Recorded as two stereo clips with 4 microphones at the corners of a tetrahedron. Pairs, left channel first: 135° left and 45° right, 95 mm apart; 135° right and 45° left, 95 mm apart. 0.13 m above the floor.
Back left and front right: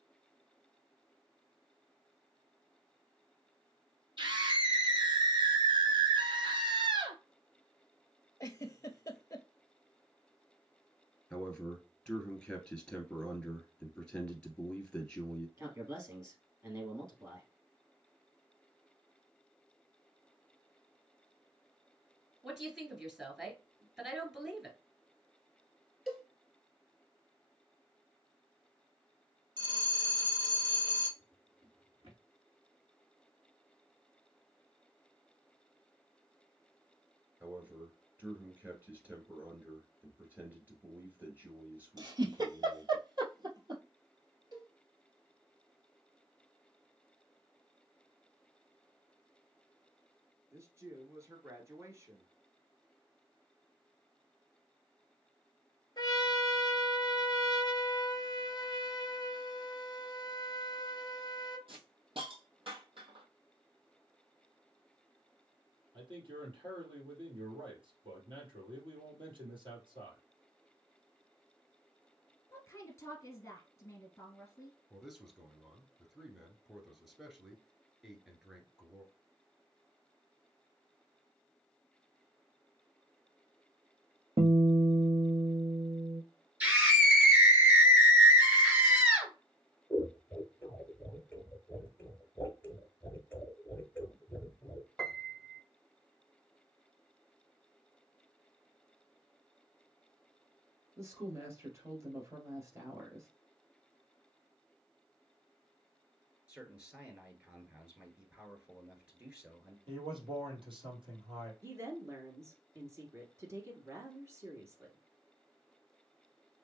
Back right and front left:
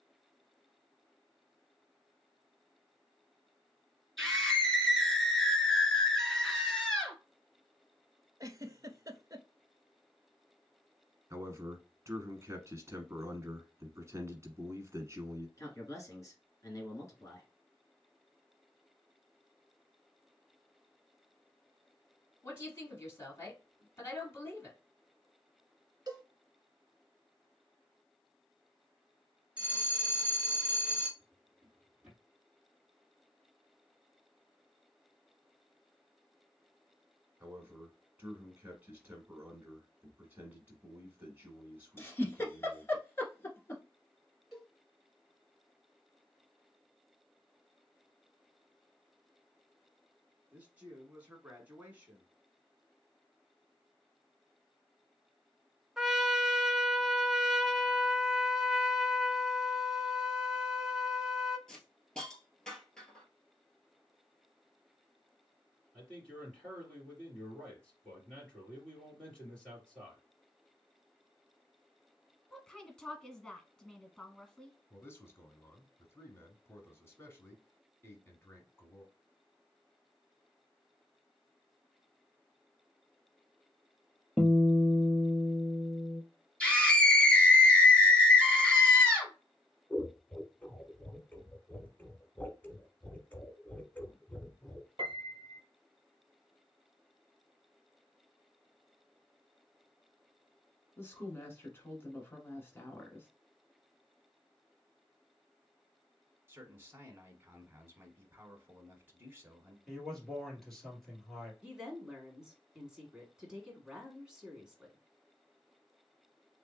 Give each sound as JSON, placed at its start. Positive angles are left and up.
{"t": 4.2, "sound": "a scream", "azimuth_deg": -50, "distance_m": 2.5}
{"t": 8.4, "sound": "a giggle", "azimuth_deg": 85, "distance_m": 0.5}
{"t": 11.3, "sound": "a man speaking", "azimuth_deg": 65, "distance_m": 1.2}
{"t": 15.6, "sound": "a man speaking", "azimuth_deg": -90, "distance_m": 2.5}
{"t": 22.4, "sound": "a woman speaking", "azimuth_deg": -125, "distance_m": 1.4}
{"t": 26.1, "sound": "a cowbell", "azimuth_deg": 45, "distance_m": 1.5}
{"t": 29.6, "sound": "a bell", "azimuth_deg": -30, "distance_m": 1.3}
{"t": 31.2, "sound": "a drawer", "azimuth_deg": -35, "distance_m": 2.5}
{"t": 37.4, "sound": "a man speaking", "azimuth_deg": 0, "distance_m": 1.7}
{"t": 42.0, "sound": "a giggle", "azimuth_deg": -75, "distance_m": 1.2}
{"t": 44.5, "sound": "a cowbell", "azimuth_deg": -45, "distance_m": 2.0}
{"t": 50.5, "sound": "a man speaking", "azimuth_deg": -15, "distance_m": 1.4}
{"t": 56.0, "sound": "a trumpet", "azimuth_deg": 130, "distance_m": 0.6}
{"t": 61.7, "sound": "a hiss", "azimuth_deg": -55, "distance_m": 1.5}
{"t": 65.9, "sound": "a man speaking", "azimuth_deg": -55, "distance_m": 2.5}
{"t": 72.5, "sound": "a woman speaking", "azimuth_deg": 155, "distance_m": 1.5}
{"t": 74.9, "sound": "a man speaking", "azimuth_deg": -130, "distance_m": 1.2}
{"t": 84.4, "sound": "a guitar", "azimuth_deg": -50, "distance_m": 0.8}
{"t": 86.6, "sound": "a scream", "azimuth_deg": -80, "distance_m": 1.4}
{"t": 89.9, "sound": "scissors", "azimuth_deg": -175, "distance_m": 1.0}
{"t": 95.0, "sound": "a piano", "azimuth_deg": 50, "distance_m": 0.6}
{"t": 101.0, "sound": "a woman speaking", "azimuth_deg": -85, "distance_m": 1.5}
{"t": 106.5, "sound": "a man speaking", "azimuth_deg": 15, "distance_m": 1.1}
{"t": 109.9, "sound": "a man speaking", "azimuth_deg": -50, "distance_m": 2.5}
{"t": 111.6, "sound": "a woman speaking", "azimuth_deg": -30, "distance_m": 1.6}